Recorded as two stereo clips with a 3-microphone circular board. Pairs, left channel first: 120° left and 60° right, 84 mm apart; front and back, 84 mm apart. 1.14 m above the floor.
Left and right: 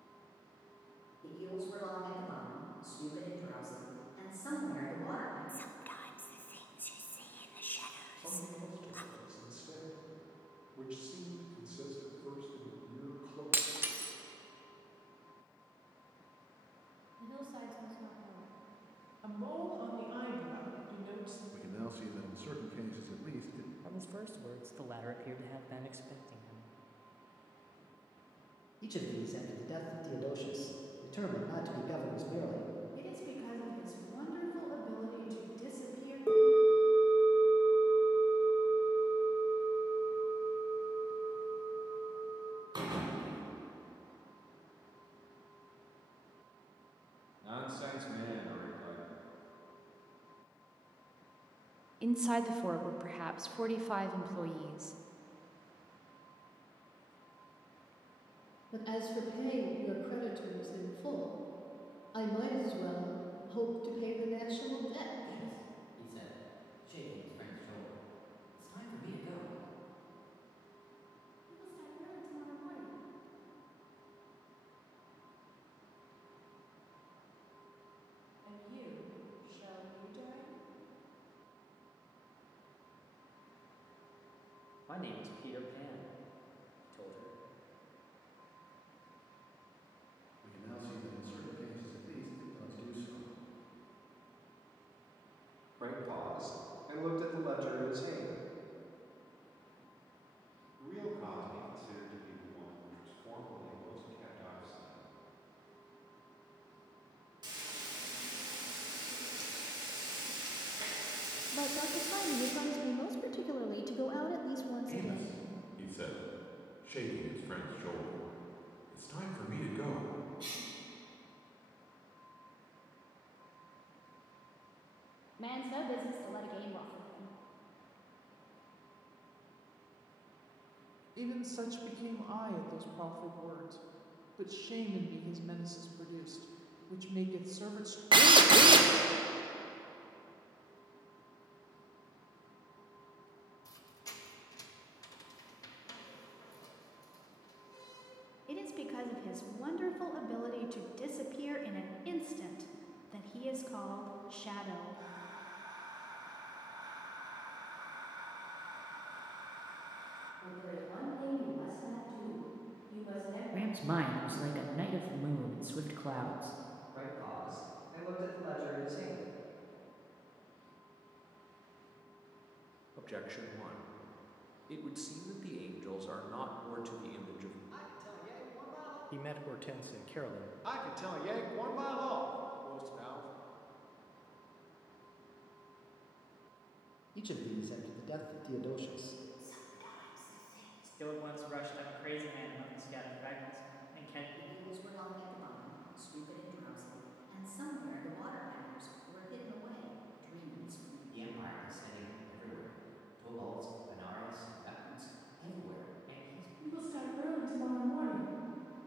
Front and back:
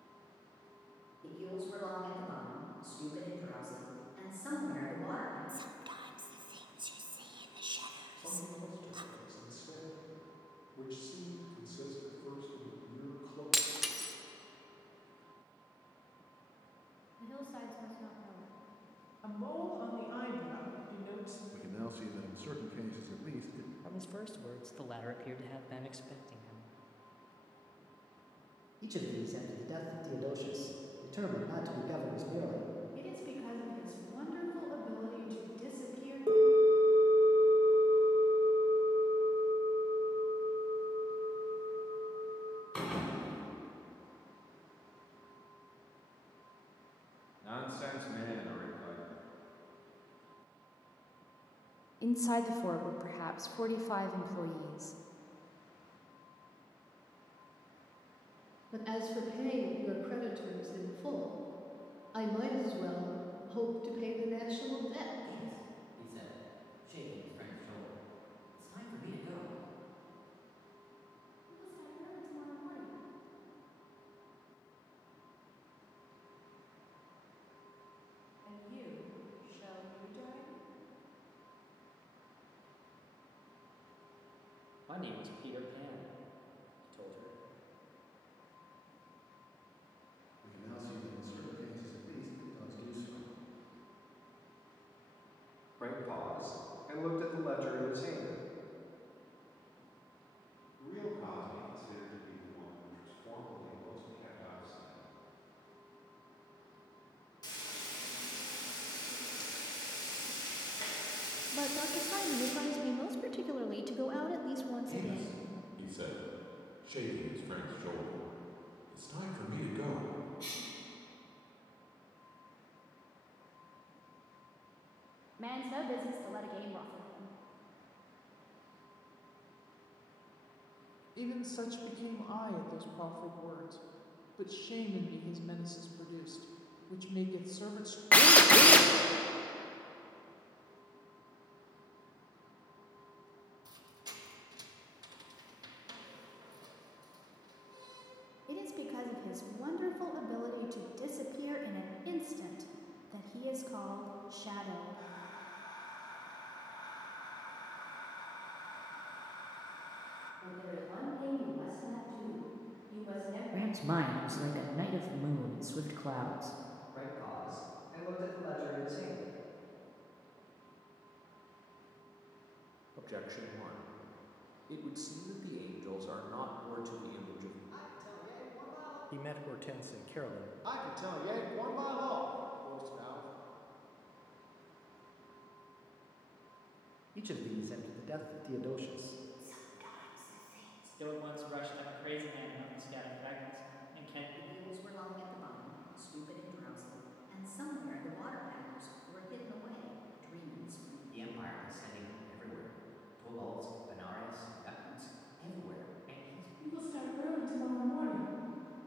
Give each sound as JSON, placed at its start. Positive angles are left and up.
{"t": 1.2, "sound": "a woman speaking", "azimuth_deg": 85, "distance_m": 2.5}
{"t": 5.5, "sound": "whispering", "azimuth_deg": -175, "distance_m": 0.5}
{"t": 8.2, "sound": "a man speaking", "azimuth_deg": 15, "distance_m": 2.5}
{"t": 13.5, "sound": "breaking glass", "azimuth_deg": -95, "distance_m": 0.6}
{"t": 17.2, "sound": "a woman speaking", "azimuth_deg": -70, "distance_m": 1.1}
{"t": 19.2, "sound": "a woman speaking", "azimuth_deg": -55, "distance_m": 1.3}
{"t": 21.5, "sound": "a man speaking", "azimuth_deg": -120, "distance_m": 0.9}
{"t": 23.8, "sound": "a man speaking", "azimuth_deg": -75, "distance_m": 0.6}
{"t": 28.8, "sound": "a man speaking", "azimuth_deg": 145, "distance_m": 1.3}
{"t": 33.0, "sound": "a woman speaking", "azimuth_deg": 75, "distance_m": 2.0}
{"t": 36.3, "sound": "a bell", "azimuth_deg": -170, "distance_m": 1.4}
{"t": 42.7, "sound": "a thud", "azimuth_deg": -80, "distance_m": 2.5}
{"t": 47.4, "sound": "a man speaking", "azimuth_deg": -70, "distance_m": 1.2}
{"t": 52.0, "sound": "a woman speaking", "azimuth_deg": 20, "distance_m": 0.5}
{"t": 58.7, "sound": "a woman speaking", "azimuth_deg": 105, "distance_m": 1.0}
{"t": 65.2, "sound": "a man speaking", "azimuth_deg": 125, "distance_m": 2.5}
{"t": 71.5, "sound": "a woman speaking", "azimuth_deg": 25, "distance_m": 1.9}
{"t": 78.5, "sound": "a woman speaking", "azimuth_deg": -60, "distance_m": 2.0}
{"t": 84.9, "sound": "a man speaking", "azimuth_deg": 175, "distance_m": 1.2}
{"t": 90.4, "sound": "a man speaking", "azimuth_deg": 50, "distance_m": 2.0}
{"t": 95.8, "sound": "a man speaking", "azimuth_deg": -65, "distance_m": 2.0}
{"t": 100.8, "sound": "a man speaking", "azimuth_deg": 20, "distance_m": 2.5}
{"t": 107.4, "sound": "frying", "azimuth_deg": -35, "distance_m": 1.6}
{"t": 111.5, "sound": "a woman speaking", "azimuth_deg": 90, "distance_m": 0.6}
{"t": 114.9, "sound": "a man speaking", "azimuth_deg": -175, "distance_m": 1.6}
{"t": 120.4, "sound": "a cough", "azimuth_deg": -40, "distance_m": 3.5}
{"t": 125.4, "sound": "a woman speaking", "azimuth_deg": 115, "distance_m": 0.5}
{"t": 131.2, "sound": "a woman speaking", "azimuth_deg": -25, "distance_m": 0.8}
{"t": 138.1, "sound": "a drill", "azimuth_deg": -75, "distance_m": 0.6}
{"t": 143.7, "sound": "a squeak", "azimuth_deg": 155, "distance_m": 0.6}
{"t": 148.5, "sound": "a woman speaking", "azimuth_deg": -165, "distance_m": 0.8}
{"t": 154.9, "sound": "breathing", "azimuth_deg": -30, "distance_m": 0.8}
{"t": 160.4, "sound": "a woman speaking", "azimuth_deg": 135, "distance_m": 3.5}
{"t": 163.5, "sound": "a man speaking", "azimuth_deg": -125, "distance_m": 0.6}
{"t": 166.9, "sound": "a man speaking", "azimuth_deg": -45, "distance_m": 2.0}
{"t": 173.0, "sound": "a man speaking", "azimuth_deg": -145, "distance_m": 1.0}
{"t": 177.7, "sound": "a man speaking", "azimuth_deg": 35, "distance_m": 2.5}
{"t": 179.1, "sound": "a man speaking", "azimuth_deg": 55, "distance_m": 0.6}
{"t": 180.6, "sound": "a man speaking", "azimuth_deg": -145, "distance_m": 1.1}
{"t": 187.2, "sound": "a man speaking", "azimuth_deg": 115, "distance_m": 0.8}
{"t": 189.4, "sound": "whispering", "azimuth_deg": 115, "distance_m": 0.6}
{"t": 191.0, "sound": "a man speaking", "azimuth_deg": 175, "distance_m": 1.3}
{"t": 194.4, "sound": "a woman speaking", "azimuth_deg": -60, "distance_m": 2.0}
{"t": 201.1, "sound": "a man speaking", "azimuth_deg": -70, "distance_m": 2.5}
{"t": 206.6, "sound": "a woman speaking", "azimuth_deg": -20, "distance_m": 3.0}